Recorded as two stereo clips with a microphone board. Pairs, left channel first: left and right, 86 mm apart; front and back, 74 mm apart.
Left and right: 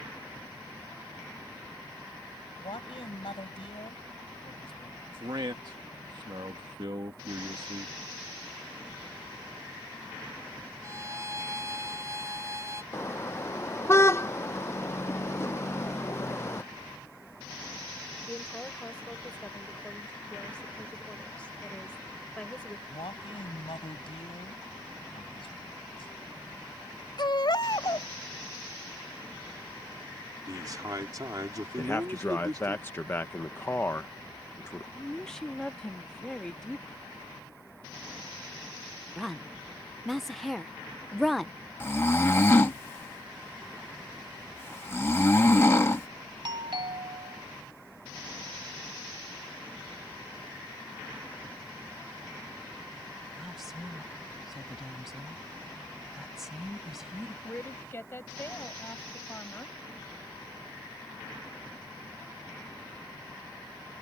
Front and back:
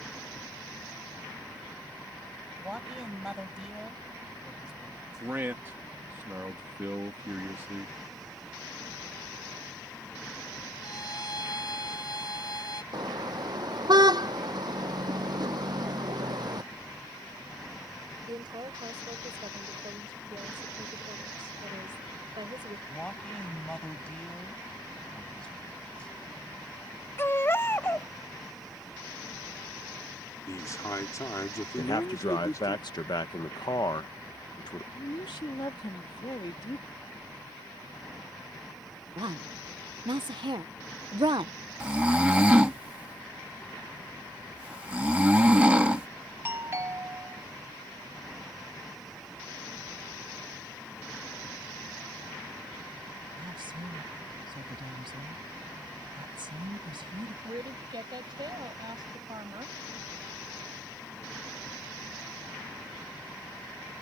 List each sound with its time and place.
2.6 s a man speaking: 100° left
5.2 s a man speaking: 120° right
10.8 s a violin: 35° right
12.9 s a car horn: 150° left
18.3 s a woman speaking: 165° left
22.9 s a man speaking: 75° left
27.2 s a baby crying: 60° left
30.5 s a man speaking: 45° right
31.8 s a man speaking: 25° left
35.0 s a woman speaking: 5° left
39.2 s a woman speaking: straight behind
41.8 s snoring: 125° left
46.5 s a doorbell: 120° right
53.4 s a woman speaking: 175° right
57.4 s a woman speaking: 155° left